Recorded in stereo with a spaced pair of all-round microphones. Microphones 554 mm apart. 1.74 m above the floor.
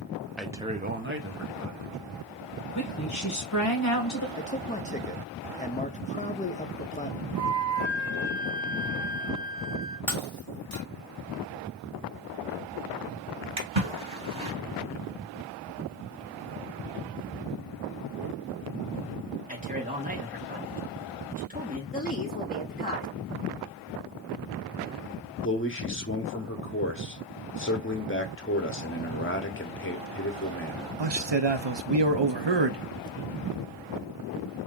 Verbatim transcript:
I tarried all night in her. Quickly, she sprang out into the... I took my ticket and marched proudly up the platform. I tarried all night in her. She told me the Lees will be at the cot. Slowly she swung from her course, circling back toward us in an erratic and pitiful manner. Hush, said Athos. We are overheard.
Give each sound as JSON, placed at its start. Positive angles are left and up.
{"t": 0.4, "sound": "a man speaking", "side_deg": 0, "distance_m": 0.5}
{"t": 2.7, "sound": "a woman speaking", "side_deg": 30, "distance_m": 1.4}
{"t": 4.4, "sound": "a man speaking", "side_deg": 15, "distance_m": 0.6}
{"t": 7.3, "sound": "a flute", "side_deg": 25, "distance_m": 1.5}
{"t": 10.1, "sound": "breaking glass", "side_deg": 10, "distance_m": 1.5}
{"t": 13.6, "sound": "a splash", "side_deg": -55, "distance_m": 1.8}
{"t": 19.5, "sound": "a man speaking", "side_deg": -15, "distance_m": 1.6}
{"t": 21.9, "sound": "a woman speaking", "side_deg": 15, "distance_m": 0.8}
{"t": 25.4, "sound": "a man speaking", "side_deg": 25, "distance_m": 0.9}
{"t": 31.0, "sound": "a man speaking", "side_deg": -50, "distance_m": 0.7}